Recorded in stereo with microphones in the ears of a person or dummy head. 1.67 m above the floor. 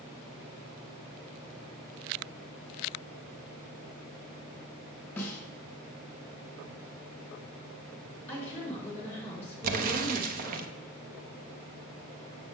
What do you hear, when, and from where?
5.2 s a snare drum: 10° left (ahead or behind), 3 m
8.3 s a woman speaking: 15° left (ahead or behind), 5 m
9.6 s an explosion: 50° right (ahead or behind), 0.9 m